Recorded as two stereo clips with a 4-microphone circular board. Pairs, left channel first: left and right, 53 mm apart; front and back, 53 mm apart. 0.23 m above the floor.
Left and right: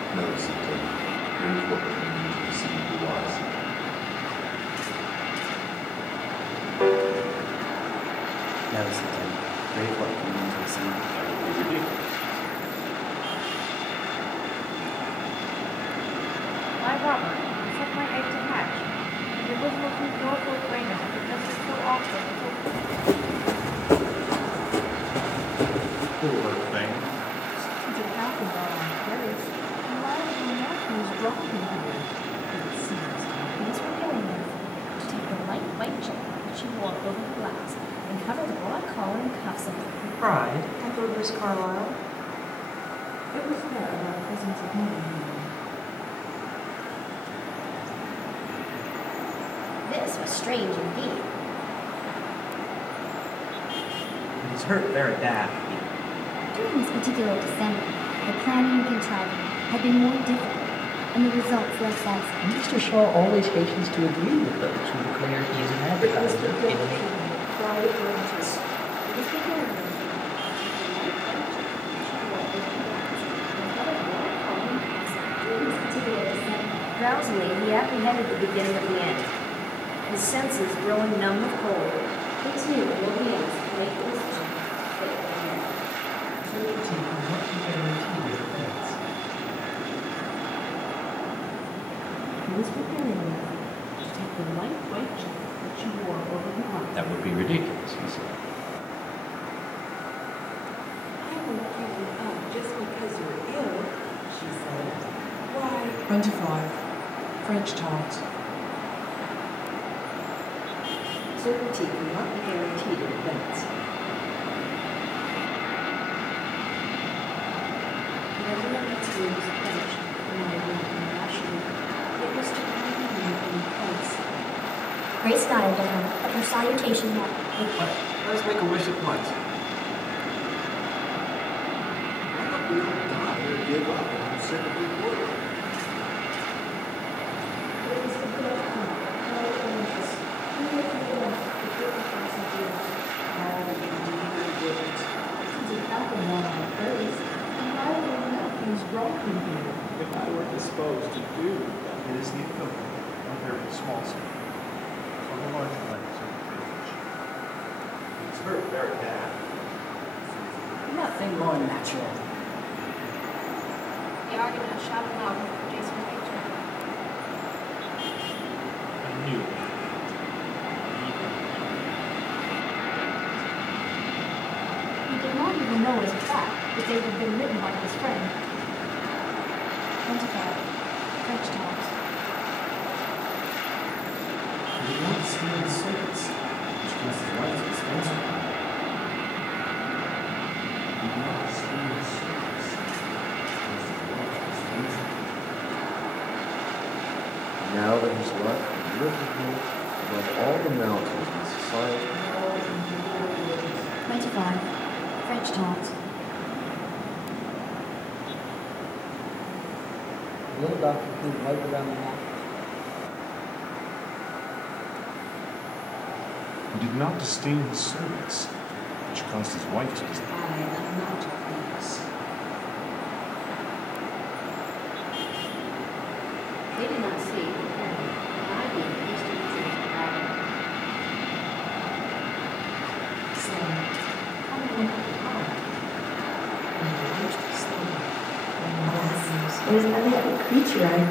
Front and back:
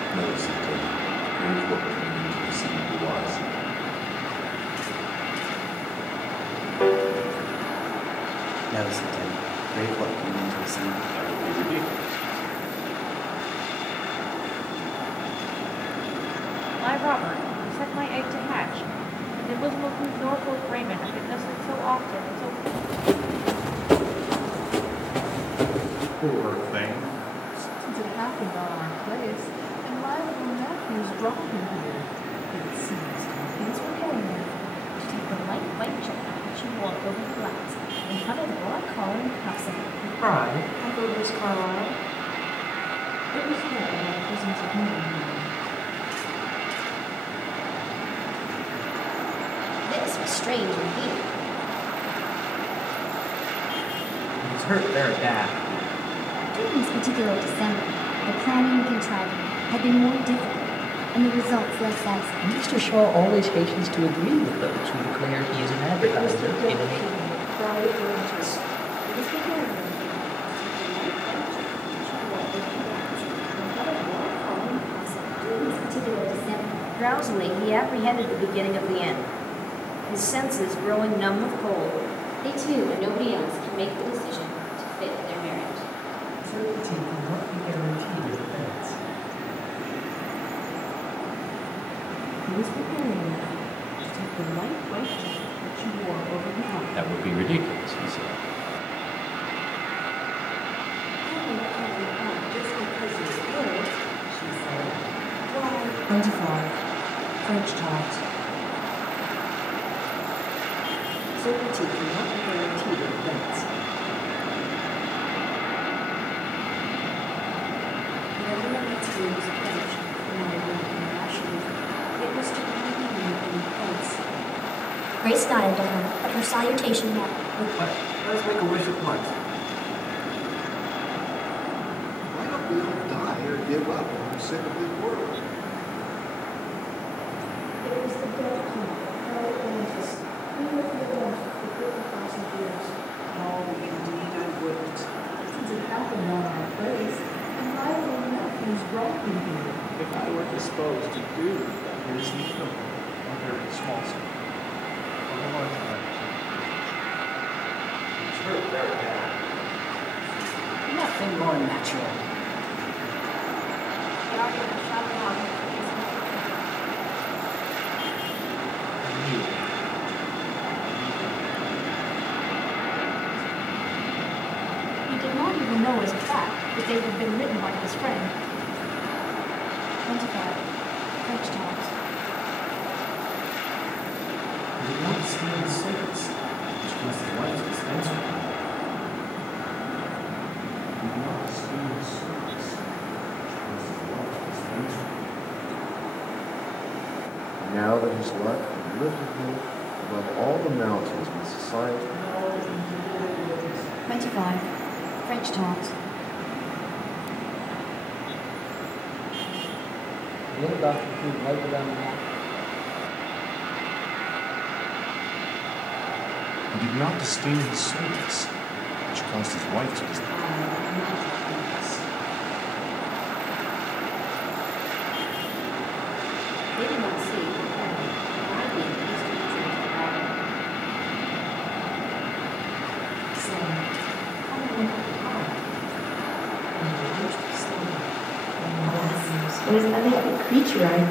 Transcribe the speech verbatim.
notice it. Here's what we need to see blue eyes. Notice it. Here's what we need to see. My Robert, set my egg to hatch. And it was looking Norfolk Raymond because it's so awkward. So poor thing. Since it happened on our place, and my little nephews brought him here. It seems things were getting there. To take the light white jacket that she wore over the blouse and have a broad collar and cuffs on it. Pride? I thought it was Carlisle. It was there in the presence of me. This was strange indeed. He's hurt very badly. During this particular December, the planning and contriving had been more difficult, and the results less satisfying. Mister Shaw always hastens to agree with those who declare he is an advertiser in a name. During this particular December, drowsily he apprehended the beginning of the end. His senses growing numb with cold, they too, and nobody else, can make the decision to fail their marriage. Certainty cannot be guaranteed as events. He was preparing to take the light white jacket that she wore over the arm. That would be ridiculous, he said. Having come up just because you're ill, she said. Why? Twenty-five. French tart. Certainty cannot be guaranteed in advance. Whatever its rules approach, it was to be in place. Grace nodded to her, but her salutation met. What? Let us make a wish at once. Why don't we all die or give up on the sake of the world? It was the death of all interest. Oh, indeed I wouldn't. Since it happened on our place, and my little nephews brought me here. If I were disposed to do that, it is the equivalent on a very small scale, on a large amount of It's hurt very bad. Nothing more natural. The argument of shopping out with Jason Picture. I knew it. He did not even know as a fact that they had been written by his friend. twenty-five. French tart. He did not steal the circuits, which was his wife's dispenser. He did not steal the circuits, which was his wife's dispenser. Now that his luck had lifted him above all the mountains in society. twenty-five. French tart. The little doctor threw right around the mouth. He did not disdain his service, which caused his wife to disdain. I am not pleased. They did not see the plan. I being instruments into the battle. So, I went up the car. And the worst was still there. It was another creature I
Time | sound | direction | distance
0.1 | a man speaking | 145° left | 3 m
6.8 | a piano | 55° right | 0.6 m
8.7 | a man speaking | 80° right | 1.2 m
11.1 | a man speaking | 135° left | 4 m
16.8 | a woman speaking | 120° left | 1.1 m
22.7 | running footsteps | 95° left | 0.8 m
26.2 | a man speaking | 155° left | 2.5 m
27.8 | a woman speaking | 45° left | 1.6 m
33.6 | a woman speaking | 15° left | 1.1 m
40.2 | a woman speaking | 25° right | 1.4 m
43.3 | a woman speaking | 90° left | 3 m
49.9 | a woman speaking | 80° left | 1.6 m
54.4 | a man speaking | 30° left | 1.2 m
56.5 | a woman speaking | 125° right | 1.1 m
62.4 | a man speaking | 80° left | 1.1 m
66.0 | a woman speaking | 115° left | 3.5 m
69.1 | a woman speaking | 140° right | 5 m
75.4 | a woman speaking | 100° left | 3.5 m
77.0 | a woman speaking | 70° left | 2 m
82.4 | a woman speaking | 90° left | 5 m
86.4 | a man speaking | 155° right | 6 m
92.5 | a woman speaking | 55° left | 2 m
97.0 | a man speaking | 95° left | 1.0 m
101.2 | a woman speaking | 60° left | 3.5 m
106.1 | a woman speaking | 175° right | 2.0 m
111.4 | a man speaking | 150° left | 4.5 m
118.4 | a woman speaking | 150° left | 3.5 m
125.2 | a woman speaking | 90° right | 1.5 m
127.8 | a man speaking | 5° right | 1.7 m
132.3 | a man speaking | 125° left | 2.5 m
137.8 | a woman speaking | 105° left | 5 m
143.3 | a woman speaking | 135° left | 3 m
145.5 | a woman speaking | 145° right | 5 m
150.0 | a man speaking | 65° left | 3.5 m
152.1 | a man speaking | 45° left | 1.4 m
158.2 | a man speaking | 140° left | 6.5 m
160.9 | a man speaking | 80° left | 3 m
164.3 | a woman speaking | 10° left | 2 m
169.0 | a man speaking | 60° left | 1.7 m
175.1 | a woman speaking | 85° right | 1.5 m
180.1 | a woman speaking | 140° right | 1.2 m
184.8 | a man speaking | 135° left | 7 m
190.9 | a man speaking | 130° left | 5.5 m
197.6 | a man speaking | 45° right | 1.0 m
202.1 | a woman speaking | 120° left | 3.5 m
204.1 | a woman speaking | 65° left | 1.4 m
210.5 | a man speaking | 125° right | 1.1 m
216.7 | a man speaking | 115° right | 0.9 m
220.3 | a woman speaking | 175° right | 4.5 m
226.8 | a woman speaking | 155° left | 4.5 m
233.4 | a woman speaking | straight behind | 3.5 m
238.8 | a woman speaking | 115° left | 5 m